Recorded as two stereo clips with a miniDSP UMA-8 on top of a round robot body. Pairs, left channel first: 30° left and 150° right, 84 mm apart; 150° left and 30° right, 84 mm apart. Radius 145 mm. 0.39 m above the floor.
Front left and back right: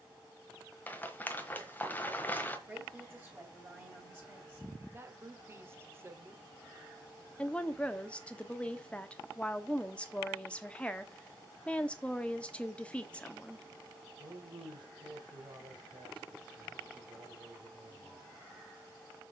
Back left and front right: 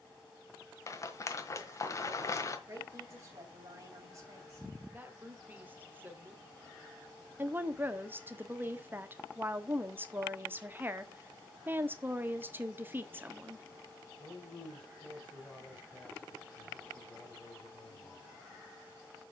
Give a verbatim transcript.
Great needs a sweat lying on his face. That brute beast, said he. And one grows to the belief that, while woman's glory is her hair, man's glory is to defeat someone.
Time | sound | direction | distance
0.9 | a rattle | 100° left | 1.3 m
2.7 | a woman speaking | 80° right | 3 m
4.9 | a woman speaking | 95° right | 1.5 m
7.4 | a woman speaking | 25° right | 1.3 m
14.2 | a man speaking | 135° right | 4 m